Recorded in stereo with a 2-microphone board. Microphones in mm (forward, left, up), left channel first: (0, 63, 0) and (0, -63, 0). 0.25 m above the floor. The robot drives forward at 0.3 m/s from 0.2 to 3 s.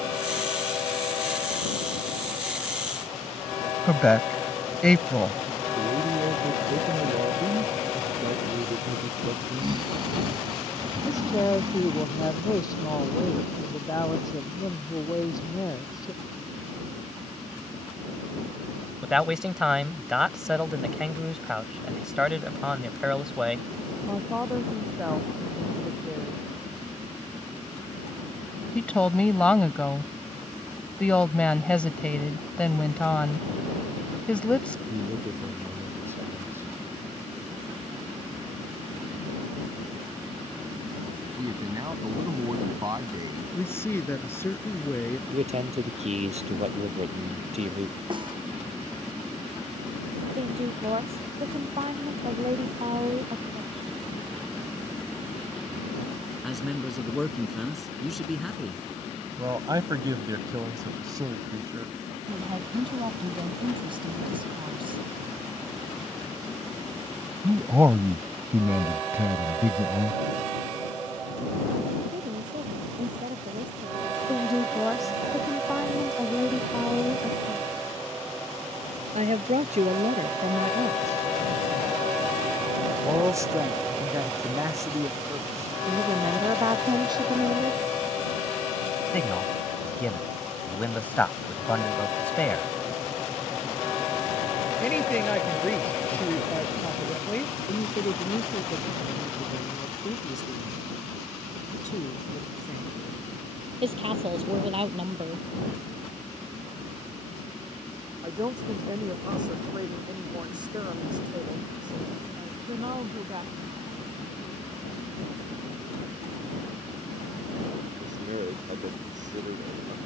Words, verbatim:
Quebec, April. The radio has taken a walking. Start music, Missus Clifton. Miss Charity will have her small weight in the balance of him who weighs merits. Without wasting time, Dot settled in the kangaroo's pouch, and they started upon their perilous way. My father himself took me to the carriage. You told me long ago. The old man hesitated, then went on. His lips... You look at him one of these days. We have been out a little more than five days. We see that a certain way... You attend to the keys to what you have written to your boot. In due course, the confinement of Lady Fowle approached. As members of the working class, you should be happy. Well, I forgive their killing such a silly creature. He had interrupted an interesting discourse. Who are you? Demanded Tad indignantly. It is hidden instead of the waistcoat. In due course, the confinement of Lady Fowle approached. I have brought you a letter from my aunt. Moral strength and then tenacity of purpose. Do you remember about him? She demanded. Signal given. The windlass stopped with abundant rope to spare. Anything I can reach, she replied confidently. Indicated the newspaper cutting the name had previously mentioned. The two looked tranquil. His castles were without number. I don't think any of us are craving any more experiments, Tittle, said he, as to now go back to town. This marriage had been considered a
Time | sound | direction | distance
3.9 | a woman speaking | 5° left (ahead or behind) | ?
5.8 | a man speaking | 85° right | ?
9.6 | snoring | 40° right (ahead or behind) | ?
11.1 | a man speaking | 30° left (ahead or behind) | ?
19.0 | a man speaking | 5° right (ahead or behind) | ?
24.1 | a woman speaking | 10° right (ahead or behind) | ?
28.8 | a woman speaking | 10° left (ahead or behind) | ?
34.9 | a man speaking | 20° right (ahead or behind) | ?
41.4 | a man speaking | 35° right (ahead or behind) | ?
43.5 | a man speaking | 20° left (ahead or behind) | ?
45.3 | a man speaking | 60° right (ahead or behind) | ?
48.1 | a snare drum | 40° right (ahead or behind) | ?
50.4 | a woman speaking | 55° right (ahead or behind) | ?
56.4 | a man speaking | centre (ahead or behind) | ?
59.4 | a man speaking | 30° right (ahead or behind) | ?
62.3 | a woman speaking | 45° right (ahead or behind) | ?
67.4 | a man speaking | 20° right (ahead or behind) | ?
72.1 | a woman speaking | 85° right | ?
74.3 | a woman speaking | centre (ahead or behind) | ?
79.2 | a woman speaking | 65° right (ahead or behind) | ?
83.0 | a man speaking | 25° right (ahead or behind) | ?
85.9 | a woman speaking | 35° right (ahead or behind) | ?
89.1 | a man speaking | 15° left (ahead or behind) | ?
94.8 | a woman speaking | 10° left (ahead or behind) | ?
97.7 | a woman speaking | 70° left (ahead or behind) | ?
103.8 | a woman speaking | 50° right (ahead or behind) | ?
108.2 | a woman speaking | 35° right (ahead or behind) | ?
112.7 | a woman speaking | 45° right (ahead or behind) | ?
118.0 | a man speaking | 80° right | ?